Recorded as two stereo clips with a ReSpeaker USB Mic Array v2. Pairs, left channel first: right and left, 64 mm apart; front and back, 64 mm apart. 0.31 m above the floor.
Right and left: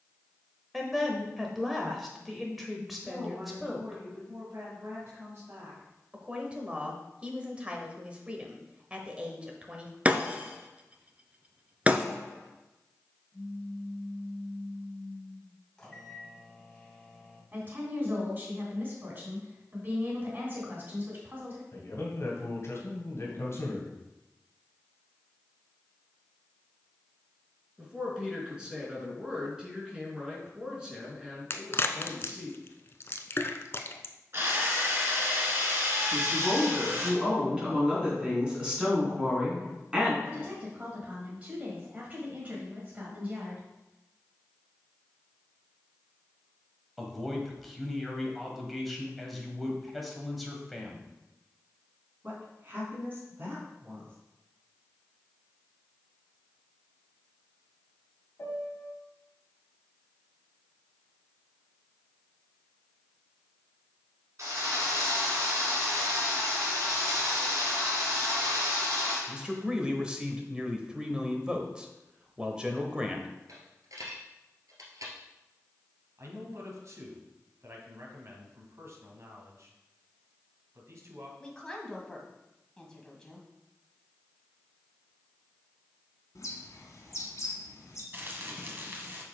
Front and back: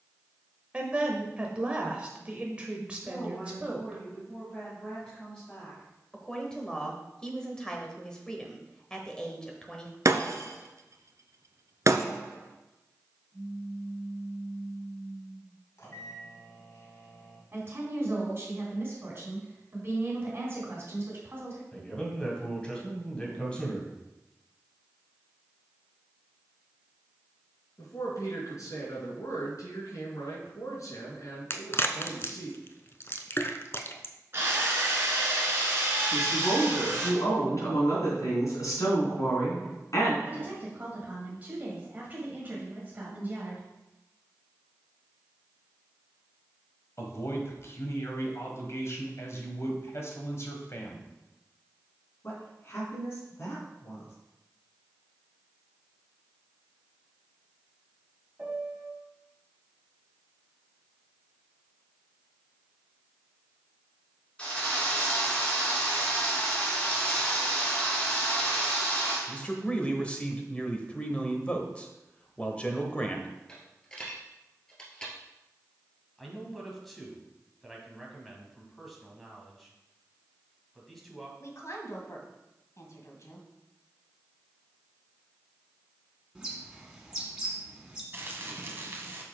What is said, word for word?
And then, at last, the intrigued So, Spaniard what is it for spoke. you before Fakrash comes back? According to law, he was entitled to his freedom at the age of twenty-four. At ten years old, she had the misfortune of being able to answer questions which puzzled her. Jawel, eh, voor Tristan, dit kan sooner. Before Peter could say another word, Teeter came running towards him, and it was plain to see. Mister Boulder, who owned, among other things, a stone quarry and A detective called upon him two days after the interview at Scotland Yard. Avoid pecuniary obligation as you would pestilence or famine. what happiness that was. Mister Greeley received nearly three million votes, while General Grant. I know but of two that I can recommend from personal knowledge. But these two are. We climbed over, answered Ojo.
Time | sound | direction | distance
0.7 | a woman speaking | 175° left | 0.9 m
3.0 | a woman speaking | 70° left | 2.5 m
6.1 | a woman speaking | 60° left | 1.0 m
10.1 | breaking glass | 155° left | 0.7 m
13.3 | a pop | 155° right | 1.7 m
15.8 | a microwave | 10° right | 1.8 m
17.5 | a woman speaking | 135° left | 3 m
21.7 | a man speaking | 70° right | 2 m
27.8 | a man speaking | 15° left | 3 m
31.5 | a crack | 45° right | 0.6 m
34.3 | a drill | 130° left | 2.5 m
36.1 | a woman speaking | 15° left | 4 m
40.2 | a woman speaking | 135° left | 1.8 m
47.0 | a man speaking | straight ahead | 1.5 m
52.2 | a woman speaking | 40° left | 3.5 m
58.4 | a piano | 115° right | 1.1 m
64.4 | a drill | 70° left | 3.5 m
69.3 | a man speaking | 40° left | 1.0 m
73.5 | a dropped coin | 75° left | 1.9 m
76.2 | a man speaking | 85° left | 1.7 m
81.4 | a woman speaking | 15° right | 1.6 m
86.3 | a bird | 100° right | 1.7 m
88.1 | crumpling | 135° left | 1.3 m